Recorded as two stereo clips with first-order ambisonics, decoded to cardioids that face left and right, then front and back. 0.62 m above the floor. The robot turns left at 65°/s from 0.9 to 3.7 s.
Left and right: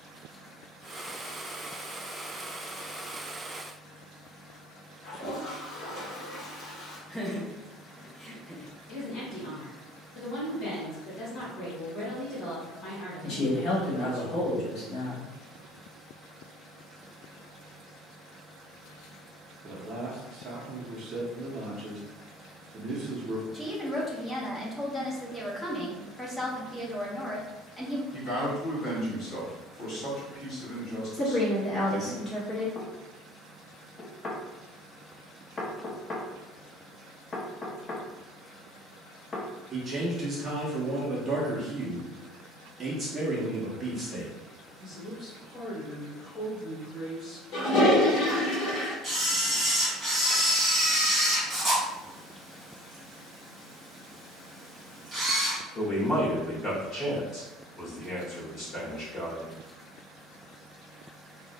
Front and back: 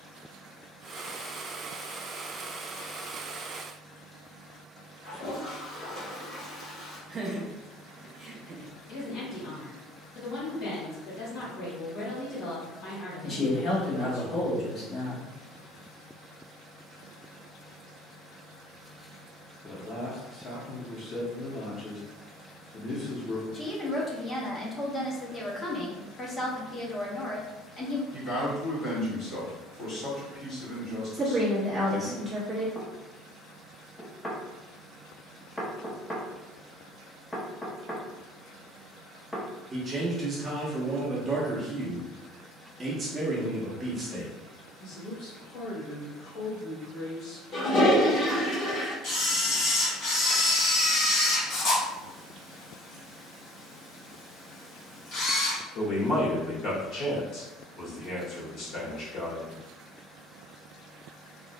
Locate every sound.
5.0 s a toilet flushing: 45° left, 1.5 m
7.1 s laughter: 165° left, 0.6 m
8.9 s a woman speaking: 40° left, 1.9 m
13.2 s a man speaking: 70° left, 1.4 m
19.6 s a man speaking: 50° right, 0.6 m
23.5 s a woman speaking: 30° left, 0.6 m
28.1 s a man speaking: 60° left, 1.7 m
31.1 s a woman speaking: 130° left, 0.7 m
32.8 s knocking: 75° left, 0.5 m
39.7 s a man speaking: 140° right, 0.7 m
44.8 s a woman speaking: 15° left, 1.9 m
47.5 s a toilet flushing: 55° left, 1.2 m
49.0 s a camera shutter: 15° right, 1.4 m
55.8 s a man speaking: 35° left, 1.8 m